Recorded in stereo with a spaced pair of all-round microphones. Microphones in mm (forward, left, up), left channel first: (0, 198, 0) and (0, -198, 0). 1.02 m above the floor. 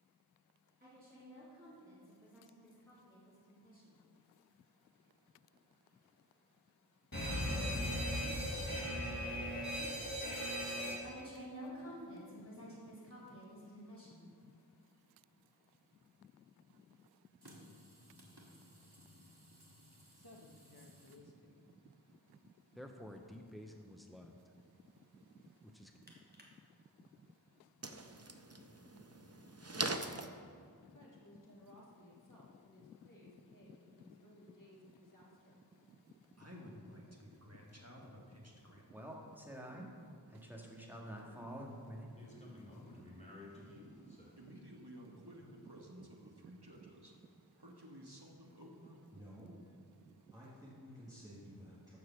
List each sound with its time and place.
0.8 s a woman speaking: 25° right (ahead or behind), 2.5 m; by 4.1 s 25° left (ahead or behind), 2 m
7.1 s a fire alarm: 60° left (ahead or behind), 2.5 m
11.0 s a woman speaking: 85° left, 4 m
17.4 s a running tap: 70° right (ahead or behind), 1.5 m
20.2 s a man speaking: 65° left (ahead or behind), 1.3 m
22.8 s a man speaking: centre (ahead or behind), 0.6 m
26.1 s crushing: 25° right (ahead or behind), 1.4 m
27.8 s a whoosh: 40° right (ahead or behind), 0.5 m
30.9 s a woman speaking: 50° left (ahead or behind), 2.5 m
36.4 s a man speaking: 40° right (ahead or behind), 1.6 m
38.9 s a man speaking: 5° right (ahead or behind), 1.6 m
42.2 s a man speaking: 15° left (ahead or behind), 3 m
44.4 s a man speaking: 75° right (ahead or behind), 1.5 m
49.1 s a man speaking: 10° right (ahead or behind), 1.8 m